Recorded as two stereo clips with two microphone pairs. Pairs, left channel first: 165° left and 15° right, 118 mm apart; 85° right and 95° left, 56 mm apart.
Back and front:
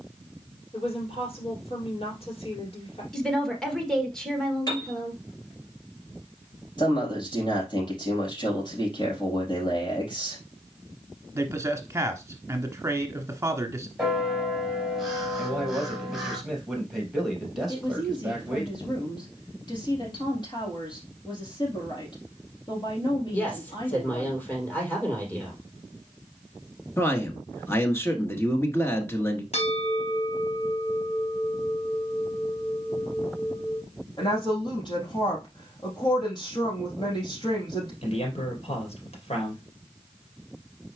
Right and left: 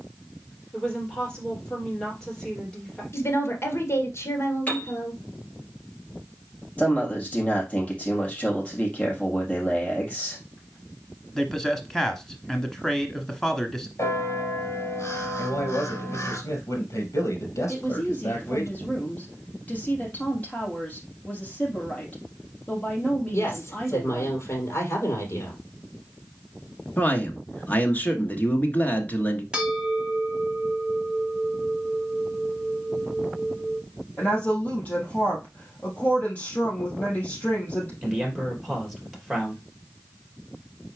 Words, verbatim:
It was impossible for me not to see the defect. She's been over every day to cheer my lonely pillow. Some mothers do not think it too much trouble to be careful where they lay eggs. They possessed casts, and the trade of the father dis- And why was it that Mister Smith wouldn't pay Billy, the desk it clerk, his back wages? It was easy from his rooms to see that Tom Towers was a Sybarite, though by no means... Yes, said my young friend, I have an idea. Try him. I am certain that he will be glad to lend you... And as a lute and harp, a chord and strung with many strings, and... And the Emperor paused with a frown.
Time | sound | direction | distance
0.7 | a woman speaking | 165° right | 4 m
3.1 | a woman speaking | 105° right | 2 m
4.7 | a piano | 145° right | 3.5 m
6.8 | a man speaking | 150° right | 4 m
11.3 | a man speaking | 15° right | 1.1 m
14.0 | a bell | 100° right | 2.5 m
15.4 | a man speaking | 100° right | 2.5 m
17.7 | a woman speaking | 150° right | 4 m
23.3 | a woman speaking | 120° right | 4 m
27.0 | a man speaking | 135° right | 1.4 m
29.5 | a bell | 170° left | 3 m
34.2 | a woman speaking | 145° right | 4 m
38.0 | a man speaking | straight behind | 3 m